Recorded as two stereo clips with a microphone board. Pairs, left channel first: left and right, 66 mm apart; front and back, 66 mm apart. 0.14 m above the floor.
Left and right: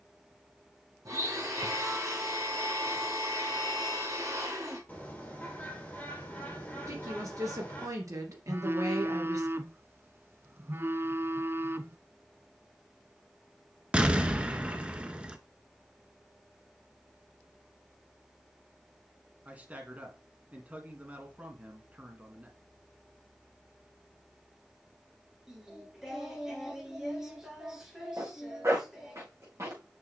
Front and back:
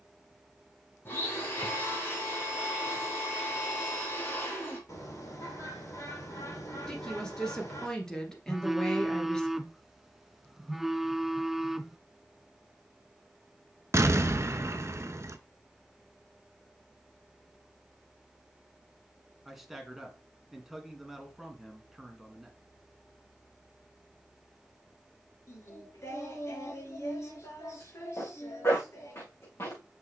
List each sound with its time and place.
1.1 s a blender: 55° right, 3 m
4.9 s a bird: 20° left, 3.5 m
6.9 s a woman speaking: 80° right, 2.5 m
8.5 s a phone buzzing: 95° right, 0.5 m
13.9 s an explosion: 160° right, 0.7 m
19.4 s a man speaking: 100° right, 1.7 m
25.5 s singing: 10° right, 2.5 m
28.2 s a zipper: 45° right, 5 m